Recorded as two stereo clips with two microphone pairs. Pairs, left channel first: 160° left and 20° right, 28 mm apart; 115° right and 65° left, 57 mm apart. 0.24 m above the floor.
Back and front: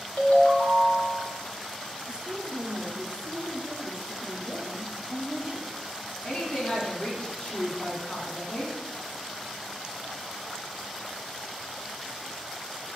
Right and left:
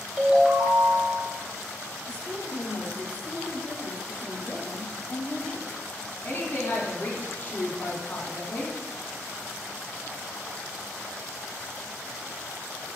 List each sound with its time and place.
0.2 s a ringtone: 145° left, 2 m
2.1 s a woman speaking: 60° right, 2 m
6.2 s a woman speaking: 155° right, 2.5 m